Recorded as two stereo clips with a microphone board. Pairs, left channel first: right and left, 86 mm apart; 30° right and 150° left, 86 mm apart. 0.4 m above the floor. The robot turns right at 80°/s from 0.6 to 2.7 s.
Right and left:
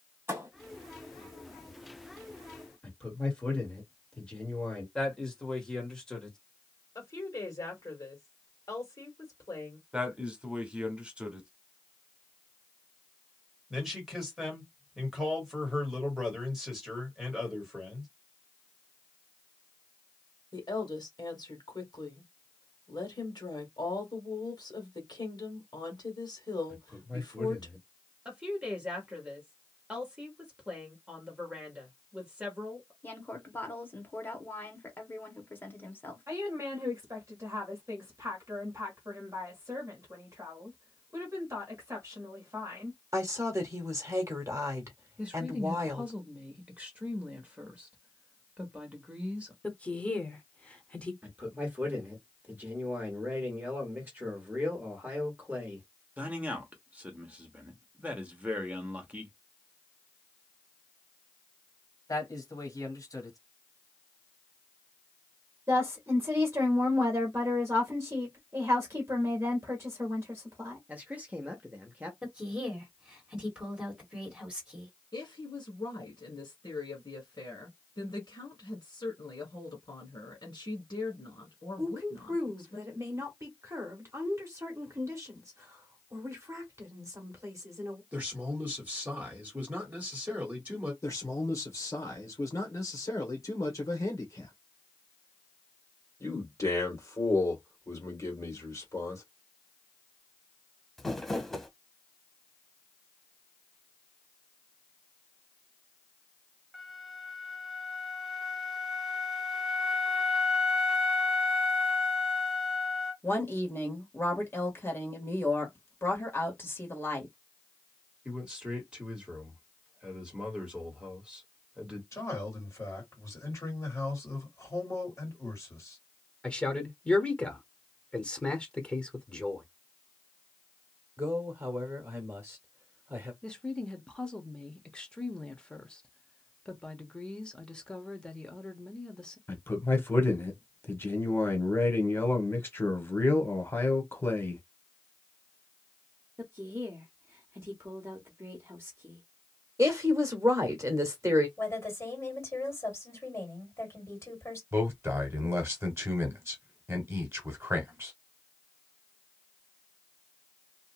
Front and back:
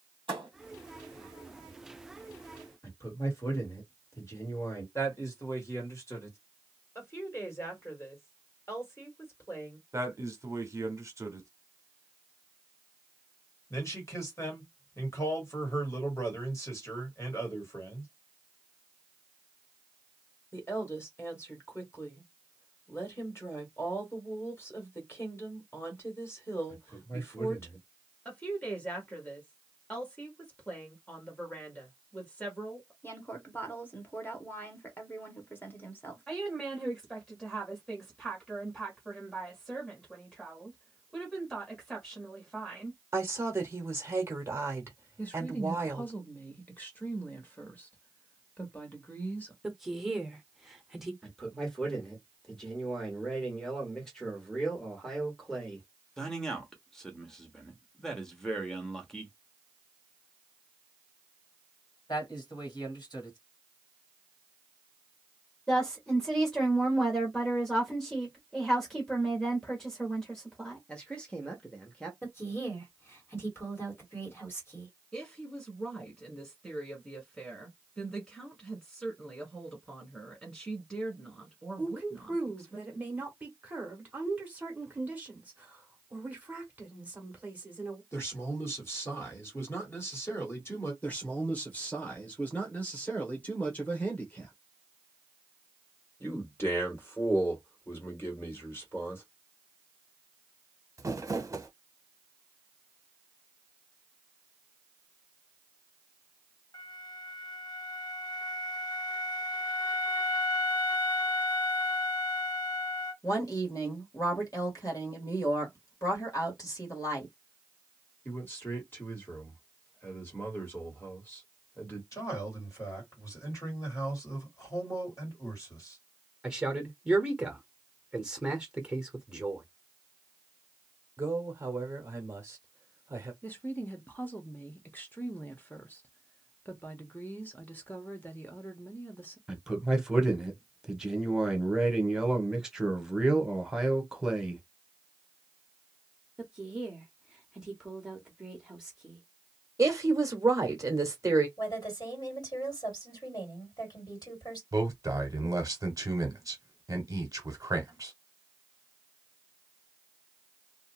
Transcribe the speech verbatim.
I put my foot in it. The genuine. That is the way he understood it. A few days after this, Elsie was playing. That is the way he understood it. Then she kissed them and called for her little brother and sister and other friends. The eldest answered quickly, "Let him drive all the wolves of the kingdom onto this hill." I put my foot in it. A few days after this, Elsie was playing on the veranda with several. He uncorked bottles and poured out wine for everyone who presented himself. A young man who expected to have his things packed or unpacked for him by a servant when he traveled would have been thought exceptionally fine. I saw that he was haggard-eyed and wild. His puzzled me extremely at first, but by degrees. Look ye here, and he. I put my foot in it. The genuine red and yellow mixture of real Ohio clay. Dining out, said Missus Bennet. That is very unlucky. That is the way he understood it. Thus, in cities during warm weather, butter is often cheap. A housekeeper may then purchase her winter supply. As Chris came up to them, Captain. Look ye here, and he pulled out the great house key. If he was right in this theory of the affair, then the Count had certainly a hold upon her, and she dared not, or Who would can not. Prove that it may not be curved under certain conditions, or refracted in some places in a. Their smallness of size was not necessarily too much. Their smallness of size was not necessarily too much of a handicap. "You damned fool," was McGivney's response. One evening, Robert L. Cutting of New York brought her out to see the light. He went straight to his room at his mother's old house, and the child, in fact, was entering the house of Homo and Ursus. I shouted, "Eureka!" and smashed the case with joy. Go, however, I must. I have. This reading had puzzled me extremely at first, but by degrees I discovered that he uttered many of the same. I put my foot in it. The genuine red and yellow mixture of real Ohio clay. Look ye here, and he pulled out the great house key. If he was right in this theory. Whether the same immaterial substance remaining, there can be two persons. Both died in less than two minutes, and each with cramps.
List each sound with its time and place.
0.3 s a thud: 155° left, 2 m
2.8 s a man speaking: 15° right, 1.8 m
5.0 s a man speaking: 10° right, 1.4 m
7.0 s a woman speaking: 70° right, 1.8 m
9.9 s a man speaking: 160° left, 1.0 m
13.7 s a man speaking: 10° left, 1.7 m
20.5 s a woman speaking: 80° right, 1.4 m
26.7 s a man speaking: straight ahead, 1.7 m
28.2 s a woman speaking: 25° left, 1.4 m
33.0 s a woman speaking: 55° right, 1.1 m
36.3 s a woman speaking: 55° left, 1.5 m
43.1 s a woman speaking: 110° left, 1.1 m
45.2 s a woman speaking: 25° left, 1.2 m
49.6 s a woman speaking: 125° right, 0.8 m
51.2 s a man speaking: 45° left, 1.5 m
56.2 s a man speaking: 45° left, 1.0 m
62.1 s a man speaking: 45° right, 1.9 m
65.7 s a woman speaking: 50° left, 1.3 m
70.9 s a man speaking: 35° left, 0.9 m
72.2 s a woman speaking: 20° left, 1.9 m
75.1 s a woman speaking: 110° right, 1.3 m
81.8 s a woman speaking: 90° left, 1.2 m
88.1 s a man speaking: 25° left, 1.4 m
91.0 s a man speaking: 85° right, 1.1 m
96.2 s a man speaking: 70° right, 1.8 m
101.0 s crumpling: 175° right, 0.8 m
106.7 s a flute: straight ahead, 1.3 m
113.2 s a woman speaking: 40° right, 1.6 m
118.2 s a man speaking: 20° left, 1.6 m
122.1 s a man speaking: 55° right, 2 m
126.4 s a man speaking: 140° right, 0.8 m
131.2 s a man speaking: 115° left, 1.1 m
133.4 s a woman speaking: 25° right, 0.8 m
139.5 s a man speaking: 130° right, 1.1 m
146.4 s a woman speaking: 75° left, 1.0 m
149.8 s a woman speaking: 120° left, 1.0 m
151.6 s a woman speaking: 40° right, 2 m
154.7 s a man speaking: 135° left, 1.2 m